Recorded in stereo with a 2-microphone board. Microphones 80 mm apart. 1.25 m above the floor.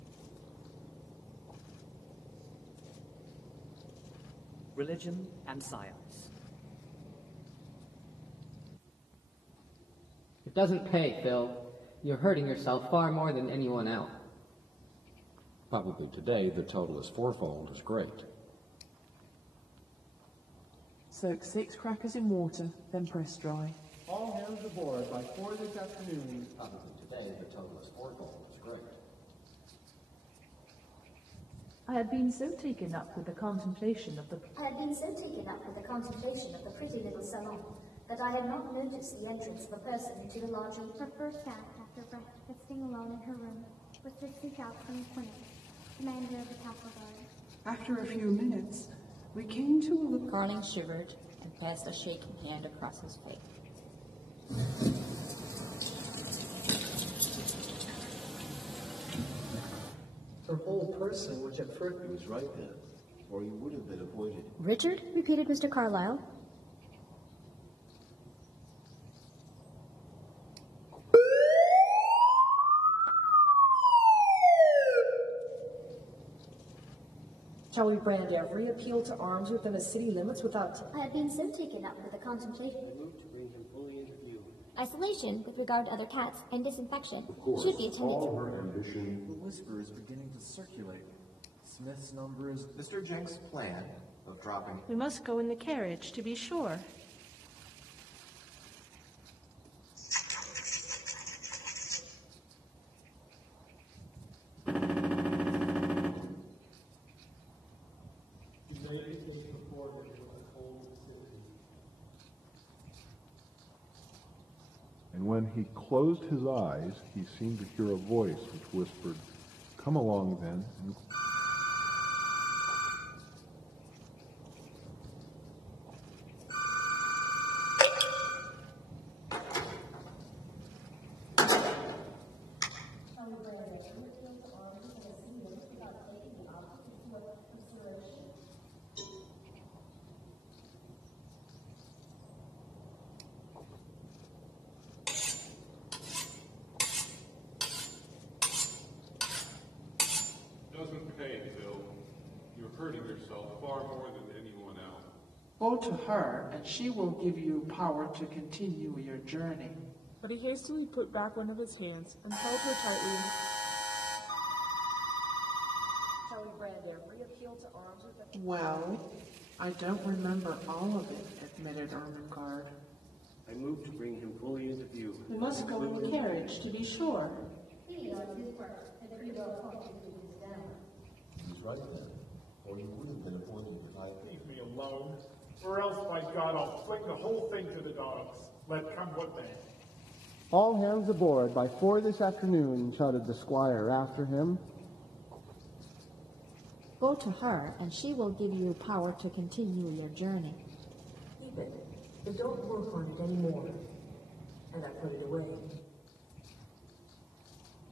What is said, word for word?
Religion and science. It doesn't pay, Phil. You're hurting yourself far more than anyone else. Probably today the total is fourfold as great. Soak six crackers in water, then press dry. All hands aboard by four this afternoon. Probably today the total is fourfold as great. I had been so taken up with the contemplation of the I had been so taken up with the contemplation of the pretty little salon that I had not noticed the entrance of a person to the lodging. Her first act after breakfast, sitting alone in her room, was to seek out from Quinnick, commander of the Castle Guard. After a few minutes, we came to a look. Carling shivered and passed a shaking hand across his face. Her whole person which at first he was right then, or he would have been avoided. Richard? Repeated Mister Carlyle. Shall we brand every appeal to arms within the city limits without... I have been so taken up with the contemplation. I move to bring him fully into view. Isolation with regard to other cats and disinfection course, should be attended to. All her ambition. The whisper is beginning to circulate. Smith's number is... Mister Jenks' plan of dropping... We must go in the carriage to be sure. When he closed his eyes, he seemed to hear a voice which whispered, "Come along then." And Go to her, and she will give you power to continue your journey. But he hastily put back one of his hands and held her tightly. Shall we brand every appeal to arms with a... Well, I don't remember all of it, admitted Ermengarde. I move to bring him fully into view. We must go in the carriage, to be sure. He on his part, and the Credo pointed to his down. He was right there, or he would have been appointed if I leave me alone. Or else, by God, I'll fling the whole thing to the dogs. Let come what may. All hands aboard by four this afternoon, shouted the squire after him. Go to her, and she will give you power to continue your journey. Keep it, but don't work on it anymore. And I put it away.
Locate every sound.
4.8 s a man speaking: 20° left (ahead or behind), 1.1 m
10.5 s a man speaking: 60° left (ahead or behind), 1.1 m
15.7 s a man speaking: 80° right, 0.9 m
21.1 s a woman speaking: 45° left (ahead or behind), 0.7 m
24.1 s a man speaking: 10° left (ahead or behind), 2 m
26.6 s a man speaking: 85° left, 5.5 m
31.9 s a woman speaking: 10° right (ahead or behind), 1.2 m
34.6 s a woman speaking: 40° left (ahead or behind), 6 m
41.0 s a woman speaking: 30° left (ahead or behind), 2 m
47.6 s a woman speaking: 10° left (ahead or behind), 2.5 m
50.3 s a woman speaking: 60° right (ahead or behind), 1.1 m
54.5 s running footsteps: 50° left (ahead or behind), 3 m; by 60.0 s 15° right (ahead or behind), 2.5 m
60.5 s a man speaking: 55° right (ahead or behind), 4 m
62.0 s a man speaking: 15° right (ahead or behind), 3 m
64.6 s a woman speaking: 45° right (ahead or behind), 0.9 m
71.1 s a siren: 50° right (ahead or behind), 3 m; by 75.0 s 30° right (ahead or behind), 2 m
77.7 s a woman speaking: 70° right (ahead or behind), 2.0 m
80.9 s a woman speaking: 55° right (ahead or behind), 3 m
82.8 s a man speaking: 80° left, 3 m
84.8 s a woman speaking: 70° left (ahead or behind), 1.1 m
87.3 s a man speaking: 65° left (ahead or behind), 3.5 m
89.3 s a man speaking: 55° right (ahead or behind), 2.5 m
92.8 s a man speaking: 50° left (ahead or behind), 3.5 m
94.9 s a woman speaking: centre (ahead or behind), 0.7 m
100.0 s scissors: 40° left (ahead or behind), 3 m
104.7 s a gunshot: 15° right (ahead or behind), 3 m
108.7 s a man speaking: 90° left, 8 m
115.1 s a man speaking: 15° right (ahead or behind), 0.6 m
121.1 s a phone ringing: 70° left (ahead or behind), 8.5 m
127.8 s dripping: 55° left (ahead or behind), 1.7 m
129.3 s a door slam: 50° left (ahead or behind), 3 m
133.1 s a woman speaking: 85° left, 9.5 m
139.0 s a cowbell: 80° left, 4 m
145.1 s cutlery clinking: 5° left (ahead or behind), 2.5 m
150.6 s a man speaking: 5° left (ahead or behind), 4 m
155.6 s a woman speaking: 15° right (ahead or behind), 3.5 m
160.2 s a woman speaking: 60° left (ahead or behind), 0.6 m
162.3 s a buzzer: 20° right (ahead or behind), 5.5 m
164.3 s a phone ringing: 70° left (ahead or behind), 7 m
166.3 s a woman speaking: 60° right (ahead or behind), 3.5 m
168.3 s a woman speaking: 65° right (ahead or behind), 2.5 m
173.5 s a man speaking: 30° left (ahead or behind), 3 m
175.3 s a woman speaking: 75° left (ahead or behind), 3.5 m
177.9 s a woman speaking: 25° right (ahead or behind), 9 m
181.4 s a man speaking: 75° left (ahead or behind), 5 m
184.2 s a man speaking: 40° left (ahead or behind), 4.5 m
190.5 s a man speaking: 55° left (ahead or behind), 0.5 m
197.0 s a woman speaking: 75° right (ahead or behind), 0.6 m
201.4 s a woman speaking: 50° left (ahead or behind), 5.5 m